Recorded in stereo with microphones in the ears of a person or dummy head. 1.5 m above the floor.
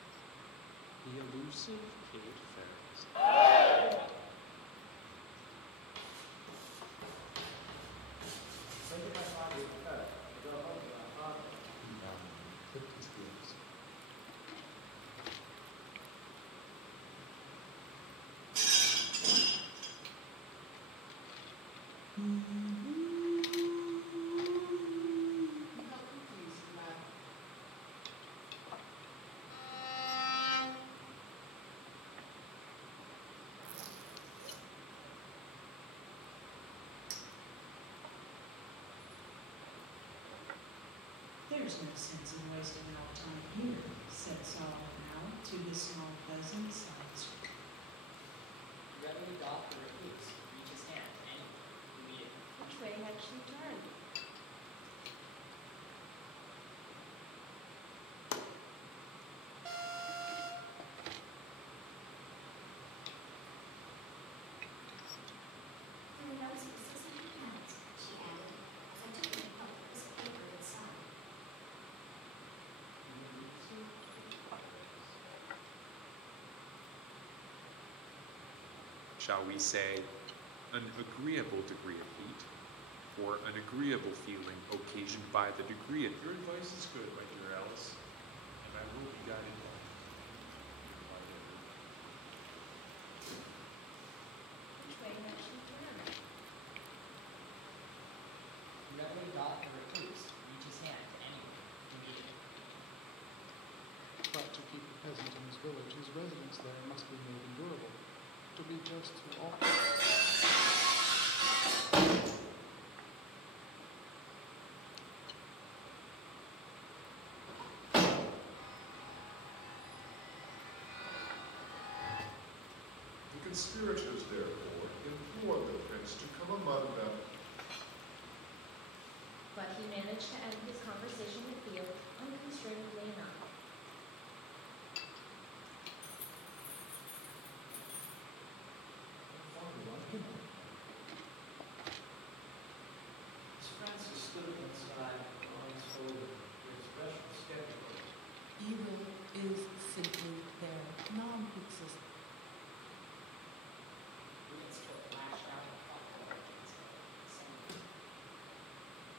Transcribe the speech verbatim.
The elusive Kate Ferris. When did I find it first? I go home to my father. Um, fifty years. There's no sense in wasting our time here, said Solomon Owl to his small pleasant sons. Reverend Doctor refused to reach his hand anyway. The tray had actually turned. There are six hundred pounds, she added, as I took the pup as a paper inside. Shall we say, an agreeable degree of heat, or an agreeable feeling occasioned by the degree of... Your advice is good, my dear Alice, and I will be guided by it. Which way actually turned? Reverend Doctor refused to reach his hand anyway, immediately. But to keep a peasant in his village, his residence there must be made endurable. To be just to all. The conspirators, therefore, implored the prince to come among them. But he managed to end his conversation with Theo unconstrainedly enough. As Francis stood inside Ron's folder, the expression skeptical. Evil is simply there, non-existent.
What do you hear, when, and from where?
1.0 s a woman speaking: 40° left (ahead or behind), 0.6 m
3.1 s a shout: 35° left (ahead or behind), 0.7 m
6.0 s writing: 70° right (ahead or behind), 2 m
8.9 s a man speaking: 5° right (ahead or behind), 1.8 m
11.8 s a man speaking: 35° left (ahead or behind), 0.9 m
18.6 s a rattle: 40° right (ahead or behind), 1.9 m
22.2 s singing: 20° right (ahead or behind), 0.7 m
25.7 s a woman speaking: 25° left (ahead or behind), 1.8 m
29.5 s a violin: 50° left (ahead or behind), 1.5 m
33.6 s a zipper: 65° right (ahead or behind), 0.9 m
37.1 s a clink: 40° right (ahead or behind), 0.6 m
41.5 s a woman speaking: 70° right (ahead or behind), 3 m
47.4 s a squeak: 50° left (ahead or behind), 1.1 m
48.9 s a man speaking: 75° left (ahead or behind), 3 m
52.6 s a woman speaking: centre (ahead or behind), 1.4 m
58.3 s chopping: 75° left (ahead or behind), 0.8 m
59.6 s an alarm: centre (ahead or behind), 3 m
66.2 s a woman speaking: 35° right (ahead or behind), 4 m
73.1 s a woman speaking: 85° left, 1.2 m
79.2 s a man speaking: 60° right (ahead or behind), 0.5 m
86.2 s a man speaking: 45° right (ahead or behind), 0.9 m
93.2 s a camera shutter: 55° right (ahead or behind), 3.5 m
94.8 s a woman speaking: 45° left (ahead or behind), 1.4 m
98.9 s a man speaking: 80° right, 0.9 m
104.3 s a man speaking: 30° left (ahead or behind), 0.6 m
109.6 s breaking glass: 20° right (ahead or behind), 1.8 m
111.9 s a door slam: centre (ahead or behind), 0.7 m
118.5 s a chime: 20° left (ahead or behind), 1.5 m
123.3 s a man speaking: 55° right (ahead or behind), 1.9 m
127.6 s a clink: 5° left (ahead or behind), 0.6 m
129.6 s a woman speaking: centre (ahead or behind), 1.2 m
136.0 s keys jangling: 65° left (ahead or behind), 3.5 m
139.3 s a man speaking: 10° left (ahead or behind), 1.6 m
143.5 s a man speaking: 45° right (ahead or behind), 3 m
148.6 s a woman speaking: 70° right (ahead or behind), 1.0 m
154.5 s a man speaking: 25° right (ahead or behind), 2 m
157.7 s a drawer: 25° left (ahead or behind), 1.0 m